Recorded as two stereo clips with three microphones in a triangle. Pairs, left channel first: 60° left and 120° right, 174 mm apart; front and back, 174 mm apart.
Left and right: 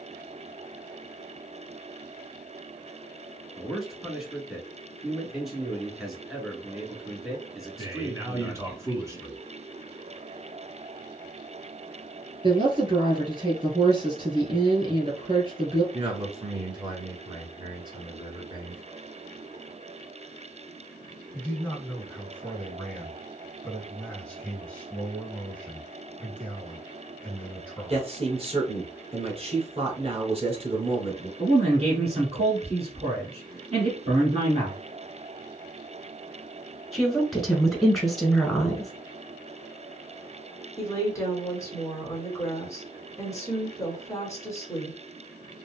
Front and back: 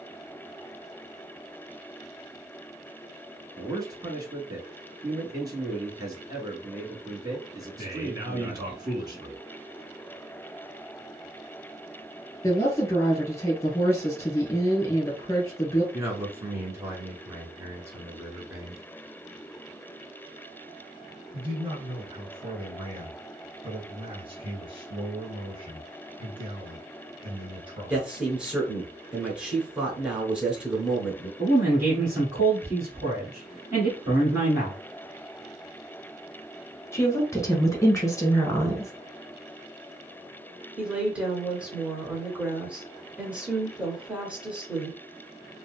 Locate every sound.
3.6 s a man speaking: 155° left, 1.2 m
7.8 s a man speaking: 165° right, 1.2 m
12.4 s a woman speaking: 70° right, 2 m
15.9 s a man speaking: 130° right, 1.1 m
21.3 s a man speaking: 135° left, 2.0 m
27.9 s a man speaking: 100° right, 1.4 m
31.4 s a man speaking: 125° right, 1.5 m
36.9 s a woman speaking: 25° right, 1.1 m
40.8 s a woman speaking: 105° left, 1.5 m